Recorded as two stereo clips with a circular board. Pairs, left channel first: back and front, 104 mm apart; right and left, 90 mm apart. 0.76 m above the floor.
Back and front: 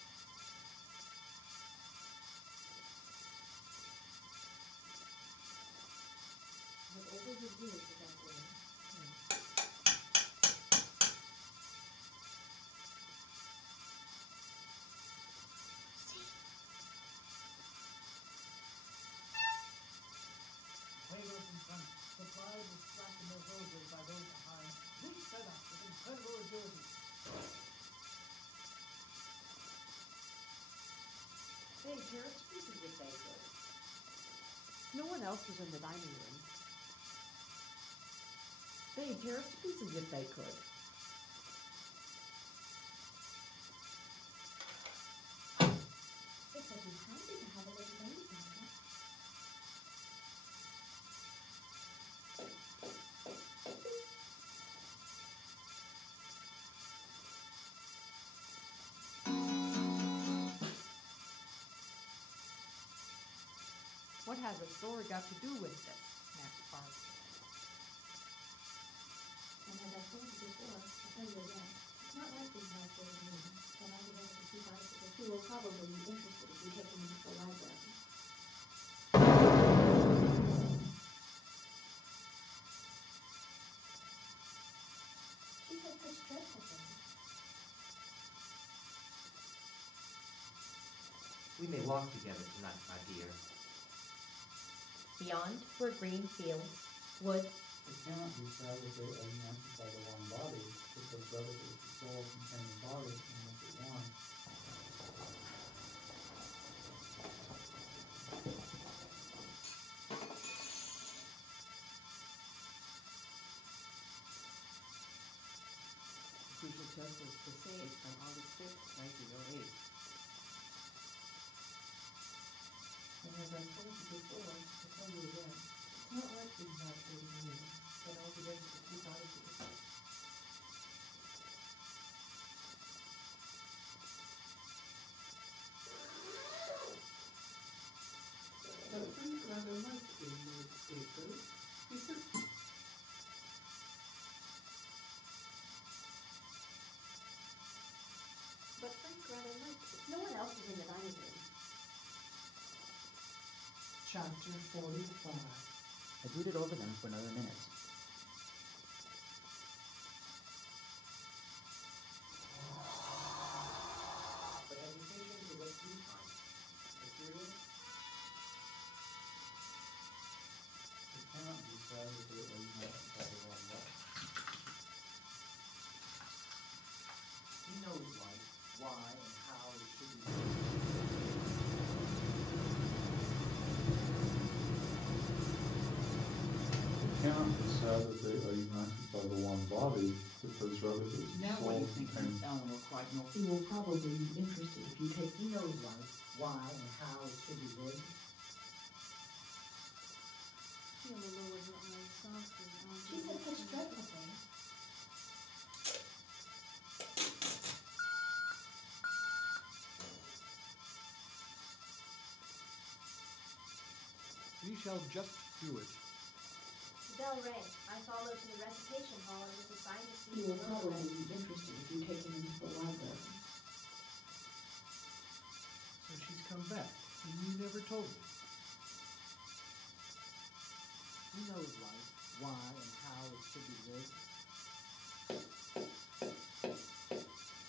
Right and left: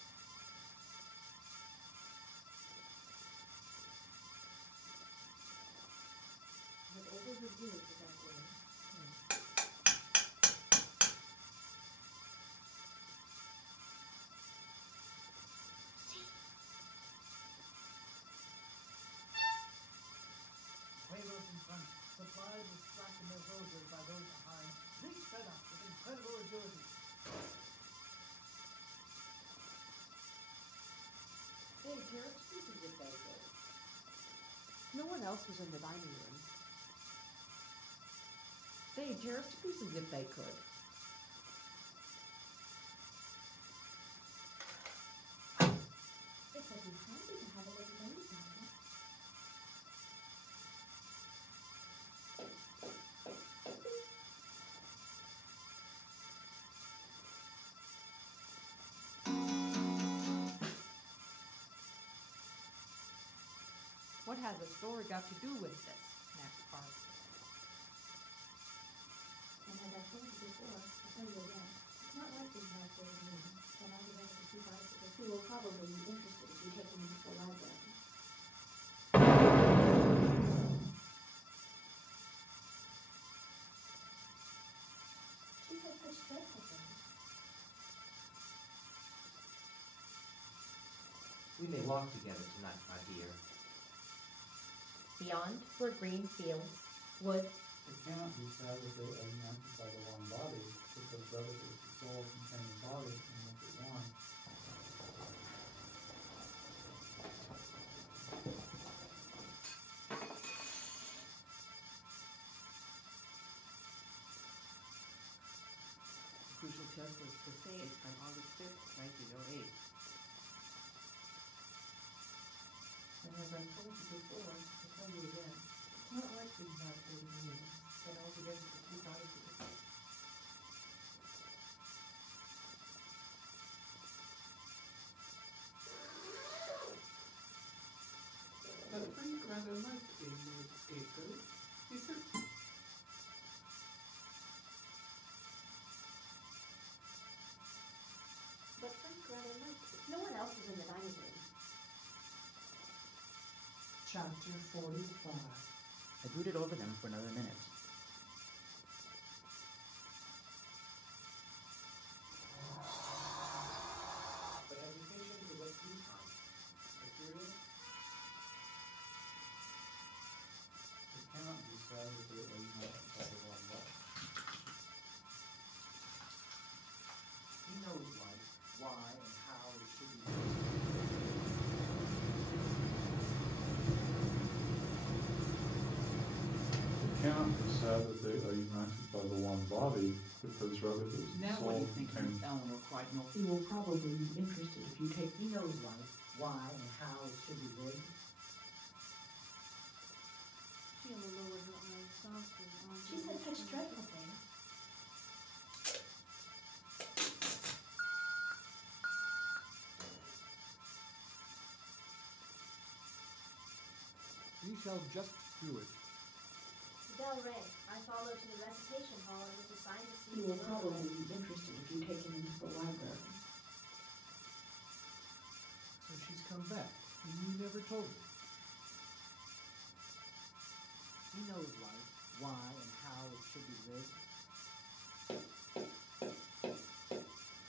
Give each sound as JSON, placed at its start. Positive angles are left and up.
{"t": 6.9, "sound": "a woman speaking", "azimuth_deg": -60, "distance_m": 2.0}
{"t": 9.3, "sound": "hammering", "azimuth_deg": 15, "distance_m": 1.0}
{"t": 16.0, "sound": "whispering", "azimuth_deg": 30, "distance_m": 0.8}
{"t": 19.3, "sound": "a violin", "azimuth_deg": -115, "distance_m": 0.7}
{"t": 20.9, "sound": "a man speaking", "azimuth_deg": 140, "distance_m": 1.0}
{"t": 27.2, "sound": "a gunshot", "azimuth_deg": -20, "distance_m": 1.2}
{"t": 31.8, "sound": "a woman speaking", "azimuth_deg": -80, "distance_m": 1.5}
{"t": 34.9, "sound": "a woman speaking", "azimuth_deg": -70, "distance_m": 0.5}
{"t": 39.0, "sound": "a woman speaking", "azimuth_deg": -10, "distance_m": 0.5}
{"t": 44.6, "sound": "a rattle", "azimuth_deg": 30, "distance_m": 0.8}
{"t": 46.5, "sound": "a woman speaking", "azimuth_deg": 70, "distance_m": 1.2}
{"t": 52.4, "sound": "tapping", "azimuth_deg": -50, "distance_m": 3.0}
{"t": 53.9, "sound": "a cowbell", "azimuth_deg": -60, "distance_m": 0.7}
{"t": 59.2, "sound": "a guitar", "azimuth_deg": 180, "distance_m": 1.0}
{"t": 60.6, "sound": "a snare drum", "azimuth_deg": -15, "distance_m": 0.7}
{"t": 64.3, "sound": "a woman speaking", "azimuth_deg": 145, "distance_m": 0.5}
{"t": 69.7, "sound": "a woman speaking", "azimuth_deg": -75, "distance_m": 2.0}
{"t": 75.2, "sound": "a woman speaking", "azimuth_deg": -70, "distance_m": 1.8}
{"t": 79.1, "sound": "an explosion", "azimuth_deg": -155, "distance_m": 0.6}
{"t": 85.6, "sound": "a woman speaking", "azimuth_deg": -110, "distance_m": 2.0}
{"t": 91.6, "sound": "a man speaking", "azimuth_deg": -70, "distance_m": 1.4}
{"t": 95.2, "sound": "a woman speaking", "azimuth_deg": -115, "distance_m": 0.7}
{"t": 97.9, "sound": "a man speaking", "azimuth_deg": -60, "distance_m": 2.0}
{"t": 104.5, "sound": "footsteps", "azimuth_deg": -125, "distance_m": 1.6}
{"t": 109.6, "sound": "a clunk", "azimuth_deg": -165, "distance_m": 0.6}
{"t": 116.5, "sound": "a man speaking", "azimuth_deg": -155, "distance_m": 0.7}
{"t": 123.2, "sound": "a woman speaking", "azimuth_deg": 35, "distance_m": 1.8}
{"t": 129.6, "sound": "a pop", "azimuth_deg": -25, "distance_m": 1.1}
{"t": 135.9, "sound": "a zipper", "azimuth_deg": -50, "distance_m": 3.0}
{"t": 138.9, "sound": "a woman speaking", "azimuth_deg": 0, "distance_m": 1.6}
{"t": 142.3, "sound": "a guitar", "azimuth_deg": 30, "distance_m": 2.0}
{"t": 148.8, "sound": "a woman speaking", "azimuth_deg": 75, "distance_m": 1.0}
{"t": 150.1, "sound": "a woman speaking", "azimuth_deg": -45, "distance_m": 1.5}
{"t": 154.1, "sound": "a woman speaking", "azimuth_deg": -60, "distance_m": 1.4}
{"t": 156.2, "sound": "a man speaking", "azimuth_deg": 30, "distance_m": 0.6}
{"t": 162.3, "sound": "a sliding door", "azimuth_deg": -40, "distance_m": 3.0}
{"t": 164.7, "sound": "a man speaking", "azimuth_deg": -60, "distance_m": 1.6}
{"t": 167.8, "sound": "a trumpet", "azimuth_deg": -55, "distance_m": 3.0}
{"t": 171.1, "sound": "a man speaking", "azimuth_deg": 35, "distance_m": 1.6}
{"t": 172.8, "sound": "tearing paper", "azimuth_deg": -85, "distance_m": 1.6}
{"t": 177.7, "sound": "a man speaking", "azimuth_deg": -60, "distance_m": 1.4}
{"t": 180.3, "sound": "a hiss", "azimuth_deg": -120, "distance_m": 1.5}
{"t": 187.0, "sound": "a man speaking", "azimuth_deg": -20, "distance_m": 1.7}
{"t": 191.3, "sound": "a woman speaking", "azimuth_deg": 145, "distance_m": 0.9}
{"t": 193.3, "sound": "a woman speaking", "azimuth_deg": 25, "distance_m": 1.8}
{"t": 195.4, "sound": "a man speaking", "azimuth_deg": -55, "distance_m": 3.0}
{"t": 201.0, "sound": "a woman speaking", "azimuth_deg": -160, "distance_m": 0.9}
{"t": 203.1, "sound": "a woman speaking", "azimuth_deg": -5, "distance_m": 1.2}
{"t": 205.7, "sound": "tape being pulled", "azimuth_deg": -15, "distance_m": 1.1}
{"t": 208.0, "sound": "an alarm", "azimuth_deg": 150, "distance_m": 0.7}
{"t": 210.0, "sound": "a microwave", "azimuth_deg": 155, "distance_m": 0.8}
{"t": 214.6, "sound": "a man speaking", "azimuth_deg": 85, "distance_m": 0.5}
{"t": 217.1, "sound": "a woman speaking", "azimuth_deg": -90, "distance_m": 1.5}
{"t": 220.3, "sound": "a woman speaking", "azimuth_deg": 0, "distance_m": 2.0}
{"t": 226.0, "sound": "a man speaking", "azimuth_deg": 70, "distance_m": 0.8}
{"t": 231.3, "sound": "a man speaking", "azimuth_deg": -160, "distance_m": 0.5}
{"t": 235.3, "sound": "tapping", "azimuth_deg": -90, "distance_m": 1.1}